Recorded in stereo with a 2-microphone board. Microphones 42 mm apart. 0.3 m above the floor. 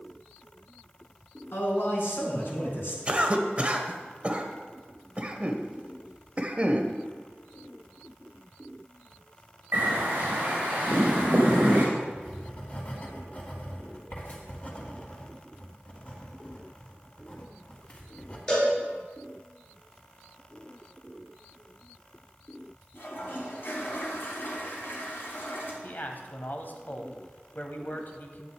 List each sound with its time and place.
1.5 s a man speaking: 65° left (ahead or behind), 3.5 m
3.1 s a cough: 30° right (ahead or behind), 1.1 m
9.7 s a bird: 50° right (ahead or behind), 4.5 m
12.2 s writing: 30° left (ahead or behind), 2.5 m
18.5 s a cowbell: 25° left (ahead or behind), 4 m
22.9 s a toilet flushing: 60° left (ahead or behind), 2.5 m
25.8 s a man speaking: 50° left (ahead or behind), 1.3 m